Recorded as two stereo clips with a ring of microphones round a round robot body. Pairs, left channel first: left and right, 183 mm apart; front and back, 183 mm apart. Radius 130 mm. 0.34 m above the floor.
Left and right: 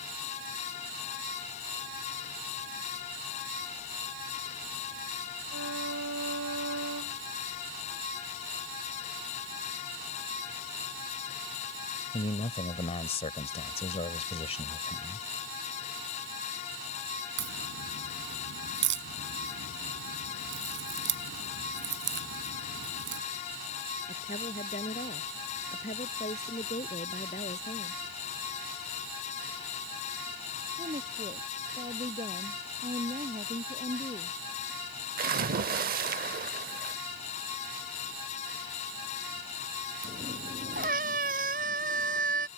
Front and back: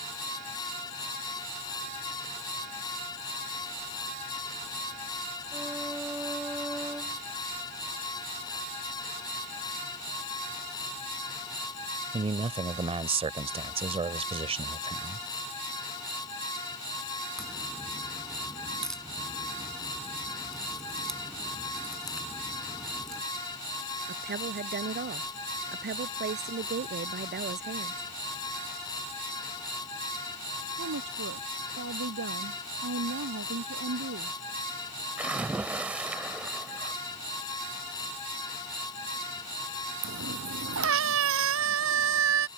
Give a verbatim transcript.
He knew nothing of the man's circumstances or of his position with him. A pebble had done it all. A pebble placed in the gateway by Bella's hand. How much work shall be done, and now nothing to undo?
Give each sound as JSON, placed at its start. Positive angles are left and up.
{"t": 5.5, "sound": "a violin", "azimuth_deg": -95}
{"t": 12.1, "sound": "a man speaking", "azimuth_deg": 135}
{"t": 17.4, "sound": "a crack", "azimuth_deg": -90}
{"t": 24.1, "sound": "a woman speaking", "azimuth_deg": 155}
{"t": 30.8, "sound": "a woman speaking", "azimuth_deg": -160}
{"t": 35.2, "sound": "a splash", "azimuth_deg": -100}
{"t": 40.0, "sound": "a cat meowing", "azimuth_deg": -150}